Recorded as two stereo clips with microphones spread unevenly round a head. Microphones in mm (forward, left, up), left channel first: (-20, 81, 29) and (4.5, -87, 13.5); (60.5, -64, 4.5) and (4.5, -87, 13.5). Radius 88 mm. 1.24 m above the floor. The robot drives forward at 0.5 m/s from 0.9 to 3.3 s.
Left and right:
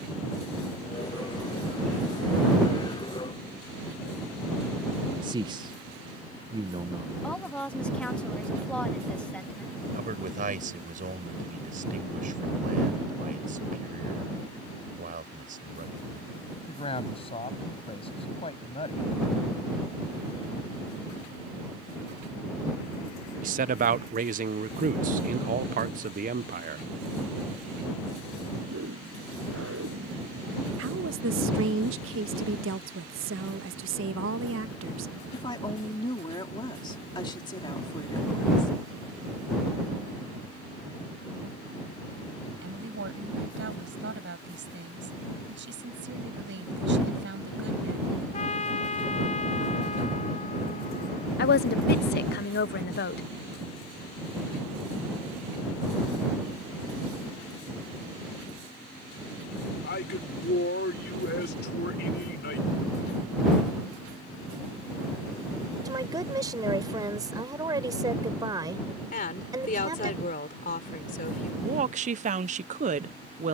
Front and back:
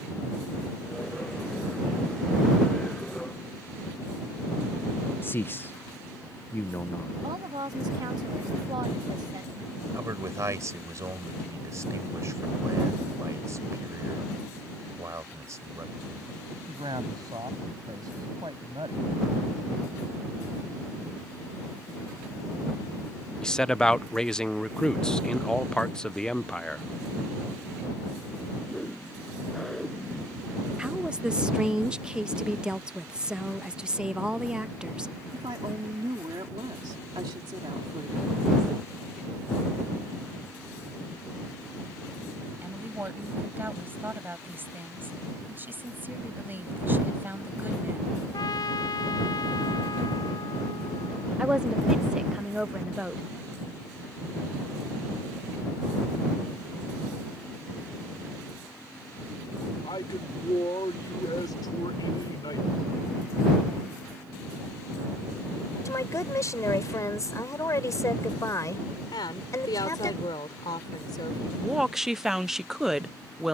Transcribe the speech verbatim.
Cease. You know not. All of Ozma's counselors applauded this sentiment. Covered with ice, it was only to be distinguished from land by its superior wildness and ruggedness. The ground was soft in places, quite muddy. We set about raising recruits in all parts of the empire. How was this strange case to be dealt with so as to save all the actors? If I only knew where it was, I should set out for it. Emily Wharton had doubtless thought about these things, and she sincerely believed that she had found the good men. I wasn't a bit sick coming over in the boat. I could war you as twere any night. To my good missionary friends, I had already said goodbye. And, and the, the outside world offering so. Walk she found she could,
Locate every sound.
5.2 s a man speaking: 20° right
7.2 s a woman speaking: straight behind
9.9 s a man speaking: 130° right
16.7 s a man speaking: 155° left
23.4 s a man speaking: 50° right
28.6 s a whoosh: 65° right
30.8 s a woman speaking: 80° right
35.3 s a woman speaking: 165° left
42.6 s a woman speaking: 105° right
48.3 s a trumpet: 45° left
51.4 s a woman speaking: 115° left
59.8 s a man speaking: 65° left
65.8 s a woman speaking: 10° right
69.1 s a woman speaking: 50° left
71.6 s a woman speaking: 65° right